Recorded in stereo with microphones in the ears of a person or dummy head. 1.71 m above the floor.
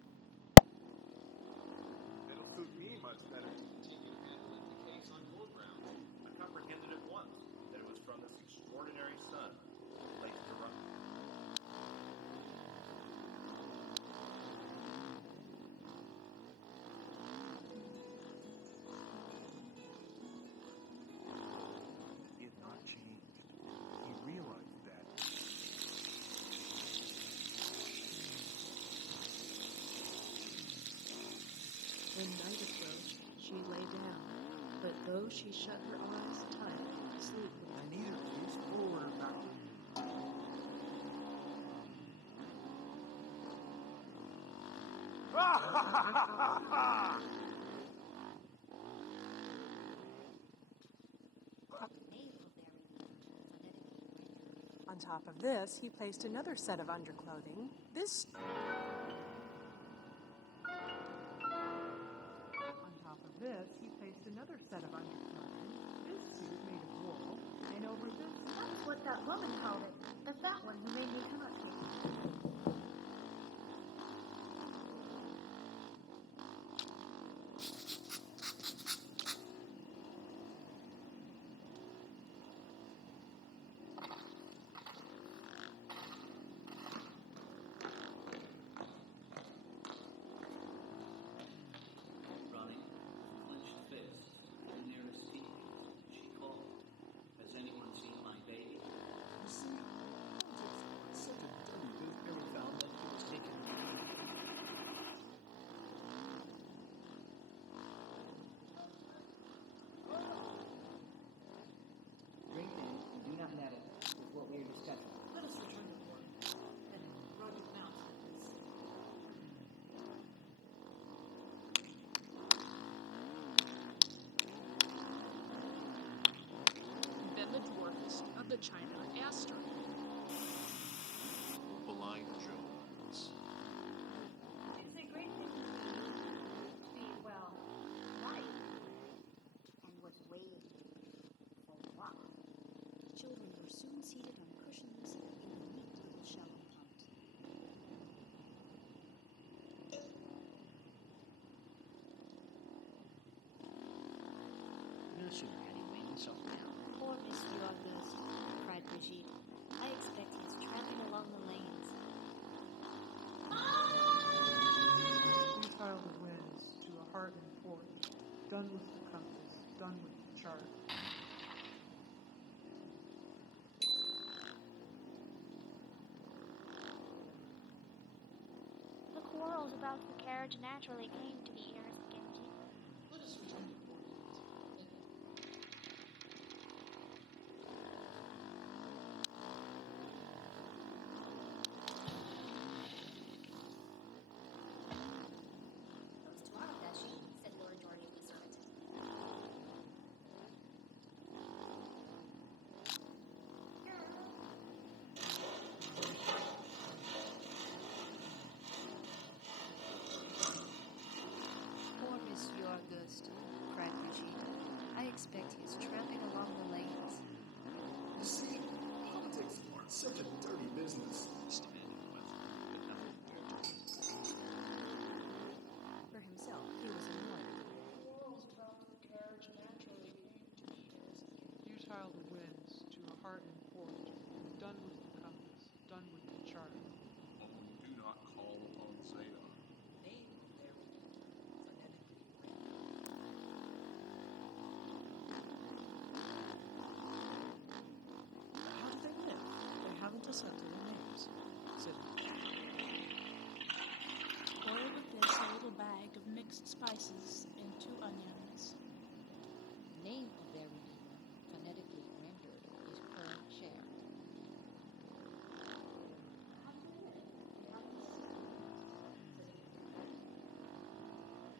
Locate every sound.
2.3 s a man speaking: 10° right (ahead or behind), 2 m; by 6.0 s 35° right (ahead or behind), 4.5 m
6.2 s a man speaking: 45° right (ahead or behind), 2.5 m
17.7 s a guitar: 30° right (ahead or behind), 4.5 m
22.4 s a man speaking: 15° right (ahead or behind), 0.8 m
25.2 s frying: 80° right, 8 m
32.1 s a woman speaking: 55° right (ahead or behind), 1.4 m
37.8 s a man speaking: 70° right (ahead or behind), 1.4 m
40.0 s a snare drum: 20° left (ahead or behind), 4 m
45.3 s laughter: 20° left (ahead or behind), 0.6 m
52.0 s a woman speaking: 80° left, 3.5 m
54.9 s a woman speaking: 20° left (ahead or behind), 0.5 m
58.3 s a piano: centre (ahead or behind), 3.5 m
62.8 s a woman speaking: 5° right (ahead or behind), 1.6 m
68.6 s a woman speaking: 20° right (ahead or behind), 2.5 m
71.8 s knocking: 40° left (ahead or behind), 0.5 m
77.6 s writing: centre (ahead or behind), 1.2 m
84.0 s a dropped coin: 25° right (ahead or behind), 4.5 m
86.9 s footsteps: 55° right (ahead or behind), 3 m; by 92.3 s 65° right (ahead or behind), 5.5 m
92.5 s a man speaking: 40° right (ahead or behind), 5 m
99.4 s a man speaking: 65° left (ahead or behind), 1.0 m
102.2 s a man speaking: 50° right (ahead or behind), 3 m
103.7 s a gunshot: 10° left (ahead or behind), 4.5 m
108.8 s a shout: 70° left (ahead or behind), 2.5 m
112.5 s a man speaking: 45° right (ahead or behind), 2.5 m
115.3 s a man speaking: 50° right (ahead or behind), 6.5 m
121.8 s a clap: 35° left (ahead or behind), 0.8 m
127.2 s a woman speaking: 70° right (ahead or behind), 0.7 m
130.3 s frying: 50° left (ahead or behind), 0.6 m
131.7 s a man speaking: centre (ahead or behind), 1.6 m
134.8 s a woman speaking: 10° right (ahead or behind), 7 m
139.8 s a woman speaking: 20° left (ahead or behind), 2.5 m
143.1 s a woman speaking: 45° left (ahead or behind), 1.6 m
149.9 s a cowbell: 50° left (ahead or behind), 4 m
155.1 s a man speaking: 55° left (ahead or behind), 2 m
157.0 s a woman speaking: 45° left (ahead or behind), 1.7 m
163.5 s a siren: 65° right (ahead or behind), 7 m; by 165.4 s 50° right (ahead or behind), 6 m
165.6 s a woman speaking: 20° right (ahead or behind), 2.5 m
170.9 s an explosion: centre (ahead or behind), 3 m
173.8 s a bicycle bell: 5° right (ahead or behind), 3.5 m
179.1 s a woman speaking: 10° left (ahead or behind), 0.6 m
183.1 s a man speaking: 30° right (ahead or behind), 6 m
185.4 s a rattle: 60° right (ahead or behind), 1.7 m
191.9 s a splash: 5° left (ahead or behind), 5 m
196.2 s a woman speaking: 55° left (ahead or behind), 5 m
203.8 s a child speaking: 45° right (ahead or behind), 2.5 m
205.2 s sawing: 40° right (ahead or behind), 8 m
212.0 s a woman speaking: 55° left (ahead or behind), 0.9 m
218.2 s a man speaking: 55° right (ahead or behind), 4.5 m
221.5 s a man speaking: 45° right (ahead or behind), 1.3 m
223.6 s a doorbell: 50° right (ahead or behind), 2.0 m
226.1 s a woman speaking: 25° left (ahead or behind), 1.6 m
227.7 s a woman speaking: 25° left (ahead or behind), 7.5 m
231.7 s a woman speaking: 5° left (ahead or behind), 1.7 m
237.4 s a man speaking: 75° left (ahead or behind), 2.5 m
239.9 s a woman speaking: 75° left (ahead or behind), 6.5 m
243.1 s a ringtone: 15° left (ahead or behind), 0.9 m
248.7 s a woman speaking: 80° right, 0.6 m
252.2 s typing on a keyboard: 40° right (ahead or behind), 8 m
254.6 s a woman speaking: 60° left (ahead or behind), 1.2 m
259.9 s a woman speaking: 30° left (ahead or behind), 0.5 m
266.5 s a woman speaking: 85° right, 5.5 m